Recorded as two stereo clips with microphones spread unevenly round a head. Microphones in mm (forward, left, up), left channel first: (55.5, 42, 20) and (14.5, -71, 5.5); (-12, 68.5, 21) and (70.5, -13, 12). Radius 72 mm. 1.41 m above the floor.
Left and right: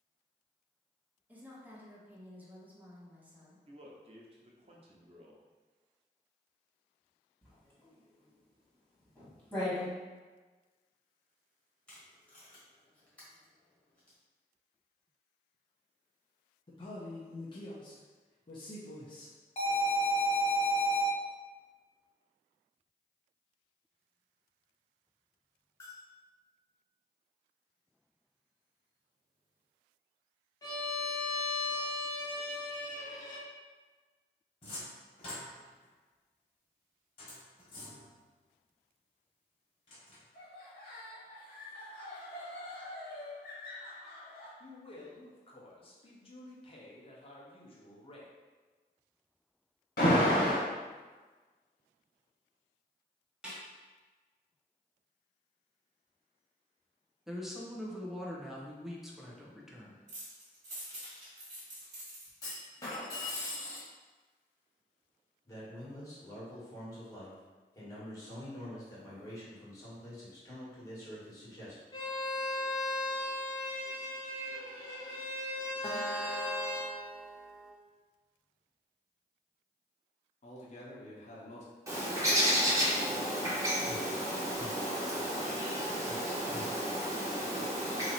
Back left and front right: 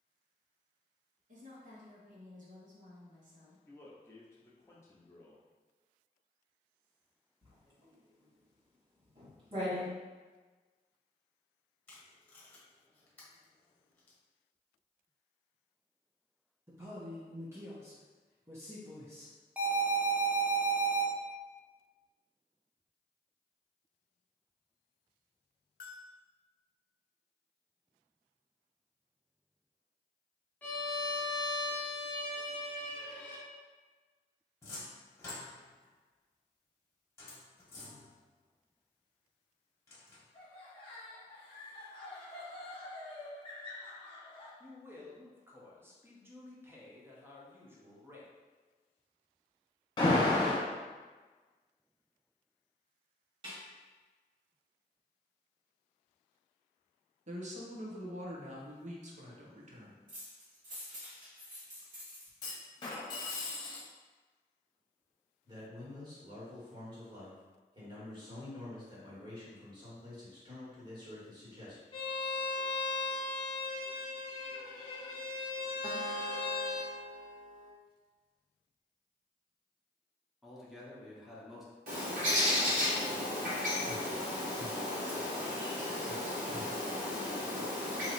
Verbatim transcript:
Is not that your opinion as well as mine, my son? You are gave to the Quentin girl. Ready. The party in the kiosk where Sipo is. You will, of course, be duly paid at our usual rate. There is someone over the water now who weeps when I don't return. That wingless, larval forms of life, in numbers so enormous that migration from someplace external to this earth is suggested. Altogether, we have had a most...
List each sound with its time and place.
1.3 s a woman speaking: 30° right, 1.2 m
3.7 s a man speaking: 150° right, 0.7 m
7.4 s writing: 10° right, 2.0 m
11.9 s tape being pulled: 115° left, 1.2 m
16.7 s a man speaking: 25° left, 0.7 m
19.6 s an alarm: 35° left, 1.3 m
25.8 s a bell: 145° left, 0.6 m
30.6 s a violin: 80° left, 0.8 m
34.6 s a cupboard door: 90° left, 1.2 m
40.3 s laughter: 90° left, 1.0 m
44.6 s a man speaking: 25° left, 1.1 m
50.0 s an alarm: 85° left, 1.2 m
53.4 s a snare drum: 20° right, 1.4 m
57.3 s a woman speaking: 20° right, 0.9 m
60.1 s keys jangling: 85° right, 1.5 m
62.4 s a clunk: 115° left, 0.9 m
65.5 s a man speaking: 5° left, 1.9 m
71.9 s a violin: 110° left, 0.8 m
75.8 s a guitar: 10° left, 0.8 m
80.4 s a man speaking: 40° left, 0.9 m
81.9 s a bird: 45° right, 1.5 m